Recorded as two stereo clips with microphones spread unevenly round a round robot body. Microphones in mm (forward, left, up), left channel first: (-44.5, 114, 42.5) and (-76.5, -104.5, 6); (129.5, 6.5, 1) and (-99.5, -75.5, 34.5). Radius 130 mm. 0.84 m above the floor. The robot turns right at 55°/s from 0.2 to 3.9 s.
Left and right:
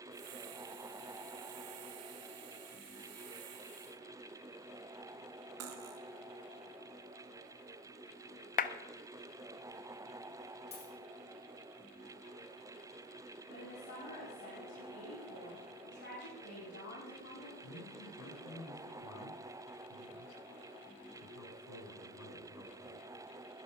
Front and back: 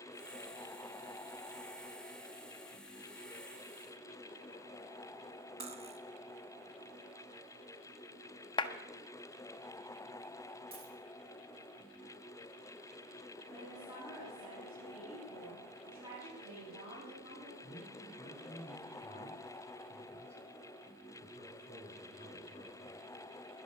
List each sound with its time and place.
5.6 s cutlery clinking: 95° right, 1.2 m
8.6 s a clap: 55° left, 0.6 m
10.7 s a dropped coin: 145° left, 7 m
13.5 s a woman speaking: 125° left, 5.5 m
17.6 s a man speaking: 85° left, 3 m